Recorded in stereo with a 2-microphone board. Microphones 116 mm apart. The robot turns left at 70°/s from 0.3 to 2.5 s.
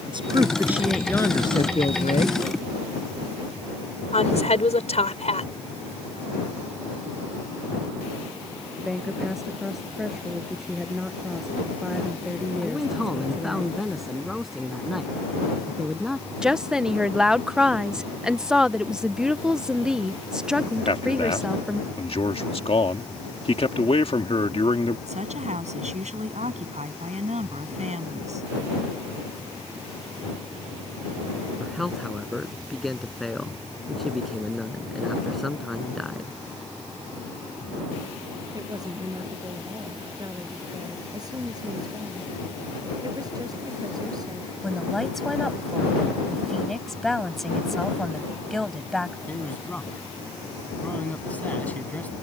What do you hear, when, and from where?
0.1 s a man speaking: 140° right; by 2.4 s 75° left
4.1 s a woman speaking: 70° left (ahead or behind)
8.8 s a woman speaking: centre (ahead or behind)
12.6 s a man speaking: centre (ahead or behind)
16.4 s a woman speaking: 5° right (ahead or behind)
20.9 s a man speaking: 55° left (ahead or behind)
25.1 s a woman speaking: 80° right
31.6 s a man speaking: centre (ahead or behind)
38.5 s a woman speaking: 35° right (ahead or behind)
44.6 s a woman speaking: centre (ahead or behind)
49.3 s a man speaking: 15° left (ahead or behind)